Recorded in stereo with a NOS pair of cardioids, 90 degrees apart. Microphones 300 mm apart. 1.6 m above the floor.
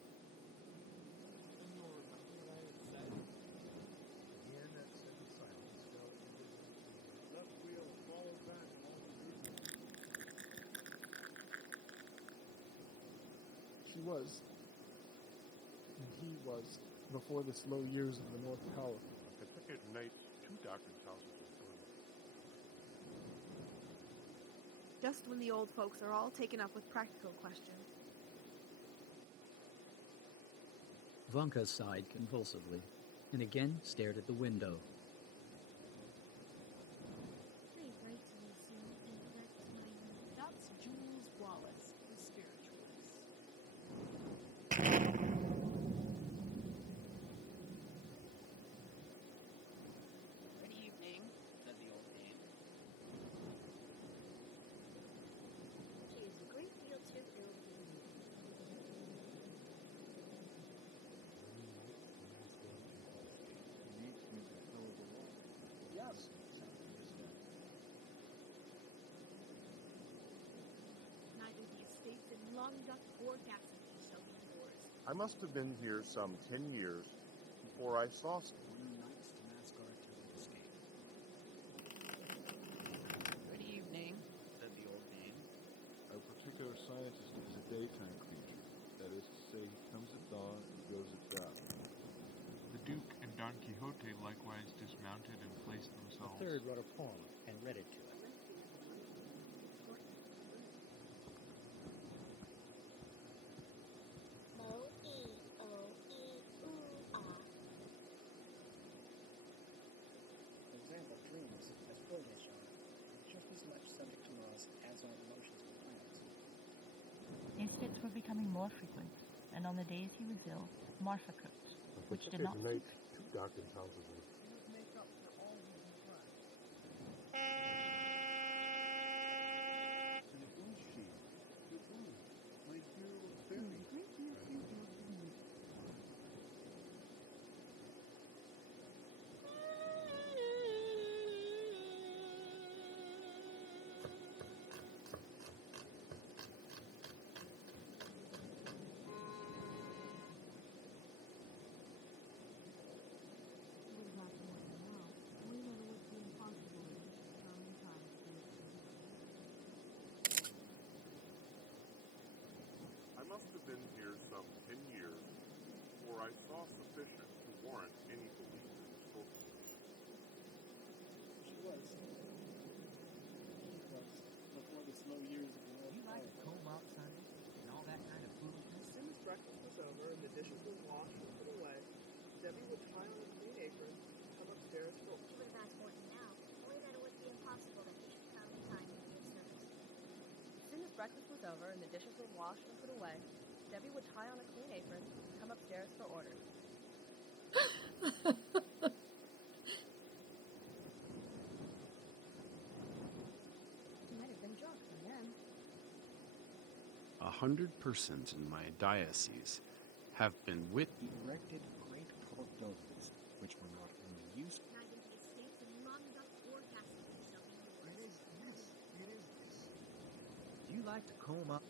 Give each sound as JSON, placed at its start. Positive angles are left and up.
{"t": 1.6, "sound": "a woman speaking", "azimuth_deg": -15}
{"t": 4.3, "sound": "a man speaking", "azimuth_deg": 50}
{"t": 7.2, "sound": "a man speaking", "azimuth_deg": 35}
{"t": 9.4, "sound": "crushing", "azimuth_deg": -40}
{"t": 13.9, "sound": "a man speaking", "azimuth_deg": 15}
{"t": 19.3, "sound": "a man speaking", "azimuth_deg": 5}
{"t": 25.0, "sound": "a woman speaking", "azimuth_deg": -60}
{"t": 31.3, "sound": "a man speaking", "azimuth_deg": 55}
{"t": 37.7, "sound": "a woman speaking", "azimuth_deg": -25}
{"t": 40.4, "sound": "a woman speaking", "azimuth_deg": 70}
{"t": 44.7, "sound": "an explosion", "azimuth_deg": -25}
{"t": 50.6, "sound": "a man speaking", "azimuth_deg": 65}
{"t": 56.1, "sound": "a woman speaking", "azimuth_deg": 35}
{"t": 61.4, "sound": "a man speaking", "azimuth_deg": 25}
{"t": 63.8, "sound": "a man speaking", "azimuth_deg": -35}
{"t": 65.9, "sound": "a man speaking", "azimuth_deg": -15}
{"t": 71.3, "sound": "a woman speaking", "azimuth_deg": -40}
{"t": 75.1, "sound": "a man speaking", "azimuth_deg": -15}
{"t": 78.6, "sound": "a man speaking", "azimuth_deg": 65}
{"t": 81.8, "sound": "a squeak", "azimuth_deg": 25}
{"t": 83.5, "sound": "a man speaking", "azimuth_deg": -55}
{"t": 86.1, "sound": "a man speaking", "azimuth_deg": 15}
{"t": 91.3, "sound": "a crack", "azimuth_deg": -10}
{"t": 92.7, "sound": "a man speaking", "azimuth_deg": 5}
{"t": 96.2, "sound": "a man speaking", "azimuth_deg": 25}
{"t": 98.1, "sound": "a woman speaking", "azimuth_deg": -55}
{"t": 100.9, "sound": "footsteps", "azimuth_deg": -10}
{"t": 104.5, "sound": "a woman speaking", "azimuth_deg": 20}
{"t": 110.7, "sound": "a man speaking", "azimuth_deg": -25}
{"t": 117.6, "sound": "a woman speaking", "azimuth_deg": 5}
{"t": 122.0, "sound": "a man speaking", "azimuth_deg": 15}
{"t": 124.4, "sound": "a woman speaking", "azimuth_deg": 45}
{"t": 127.3, "sound": "a trumpet", "azimuth_deg": -25}
{"t": 130.3, "sound": "a man speaking", "azimuth_deg": 35}
{"t": 133.5, "sound": "a woman speaking", "azimuth_deg": -30}
{"t": 139.4, "sound": "singing", "azimuth_deg": -40}
{"t": 144.0, "sound": "chopping", "azimuth_deg": -50}
{"t": 149.0, "sound": "a violin", "azimuth_deg": 60}
{"t": 153.9, "sound": "a woman speaking", "azimuth_deg": 20}
{"t": 160.2, "sound": "a camera shutter", "azimuth_deg": -30}
{"t": 163.2, "sound": "a man speaking", "azimuth_deg": -10}
{"t": 169.3, "sound": "a bicycle bell", "azimuth_deg": -35}
{"t": 171.4, "sound": "a man speaking", "azimuth_deg": 25}
{"t": 175.9, "sound": "a man speaking", "azimuth_deg": -70}
{"t": 178.8, "sound": "a woman speaking", "azimuth_deg": -30}
{"t": 185.3, "sound": "a woman speaking", "azimuth_deg": -50}
{"t": 190.6, "sound": "a woman speaking", "azimuth_deg": -5}
{"t": 197.5, "sound": "a giggle", "azimuth_deg": -15}
{"t": 204.1, "sound": "a woman speaking", "azimuth_deg": 30}
{"t": 207.2, "sound": "a man speaking", "azimuth_deg": -60}
{"t": 211.0, "sound": "a man speaking", "azimuth_deg": -20}
{"t": 214.7, "sound": "a woman speaking", "azimuth_deg": -40}
{"t": 217.8, "sound": "a man speaking", "azimuth_deg": -10}
{"t": 220.7, "sound": "a man speaking", "azimuth_deg": -55}